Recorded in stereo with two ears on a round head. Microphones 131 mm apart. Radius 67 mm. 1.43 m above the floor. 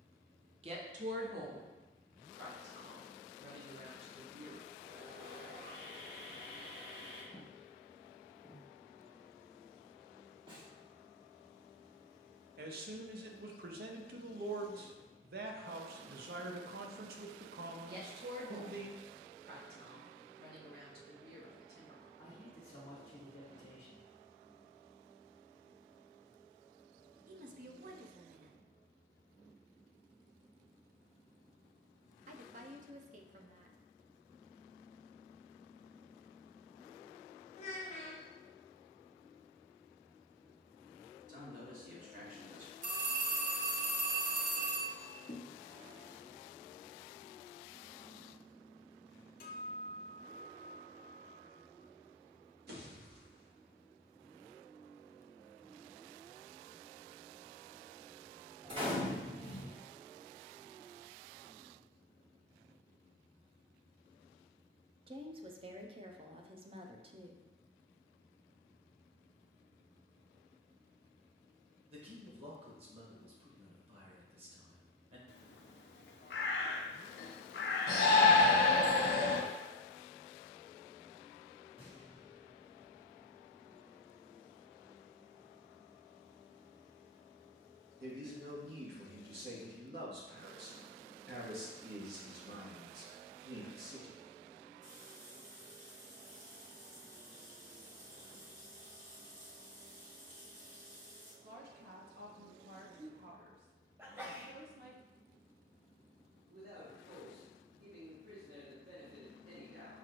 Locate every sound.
0.6 s a woman speaking: 35° right (ahead or behind), 0.7 m; by 4.7 s 80° right, 3 m
4.8 s sawing: 85° right, 1.8 m
7.3 s footsteps: 35° right (ahead or behind), 1.9 m; by 8.7 s centre (ahead or behind), 1.5 m
10.5 s a snare drum: 35° right (ahead or behind), 1.2 m
12.6 s a man speaking: 70° right (ahead or behind), 0.6 m
17.9 s a woman speaking: 65° right (ahead or behind), 1.4 m
22.2 s a man speaking: 40° left (ahead or behind), 0.9 m
27.3 s a woman speaking: 60° right (ahead or behind), 0.6 m
32.3 s a woman speaking: 55° right (ahead or behind), 0.5 m
37.5 s a child speaking: 40° left (ahead or behind), 0.6 m
41.3 s a man speaking: 65° right (ahead or behind), 1.5 m
42.8 s a phone ringing: 55° right (ahead or behind), 1.0 m
45.3 s a thud: 25° left (ahead or behind), 1.5 m
49.4 s a guitar: 65° left (ahead or behind), 1.3 m
52.7 s a pop: 75° right (ahead or behind), 1.1 m
58.6 s a gunshot: 35° right (ahead or behind), 1.2 m
65.1 s a woman speaking: 40° right (ahead or behind), 0.5 m
71.9 s a man speaking: 45° right (ahead or behind), 1.5 m
75.3 s a bird: 75° left (ahead or behind), 0.6 m
77.9 s a shout: 75° left (ahead or behind), 1.3 m
81.8 s an explosion: 35° right (ahead or behind), 1.3 m
88.0 s a man speaking: 80° right, 1.5 m
94.8 s a running tap: 50° right (ahead or behind), 1.4 m
101.4 s a woman speaking: 65° right (ahead or behind), 0.7 m
104.0 s a sneeze: 15° right (ahead or behind), 1.0 m
106.5 s a man speaking: 70° right (ahead or behind), 1.3 m